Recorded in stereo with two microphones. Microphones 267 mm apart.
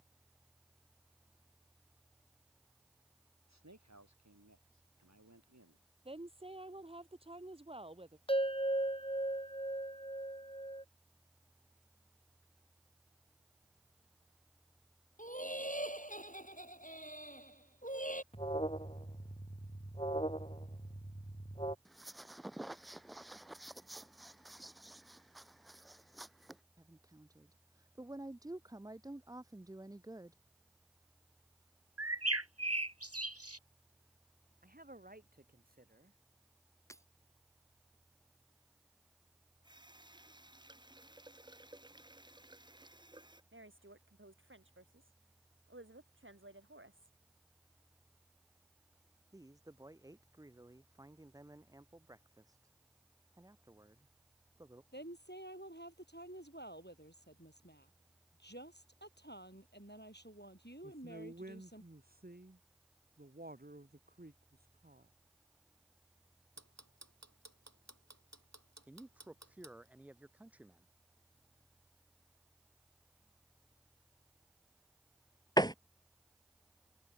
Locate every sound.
3.5 s a man speaking: 85° right
6.0 s a woman speaking: 20° right (ahead or behind)
8.3 s a bell: 20° left (ahead or behind)
15.2 s laughter: 30° left (ahead or behind)
18.3 s an alarm: 20° left (ahead or behind)
21.9 s a squeak: centre (ahead or behind)
26.8 s a woman speaking: 15° right (ahead or behind)
32.0 s a bird: 60° right (ahead or behind)
34.6 s a man speaking: 35° right (ahead or behind)
36.9 s breaking glass: 10° left (ahead or behind)
39.6 s a running tap: 15° right (ahead or behind)
43.5 s a woman speaking: 45° right (ahead or behind)
49.3 s a man speaking: 15° right (ahead or behind)
54.9 s a woman speaking: 40° left (ahead or behind)
60.8 s a man speaking: 35° right (ahead or behind)
66.6 s ticking: 75° right (ahead or behind)
68.9 s a man speaking: 5° right (ahead or behind)
75.6 s a door slam: 15° left (ahead or behind)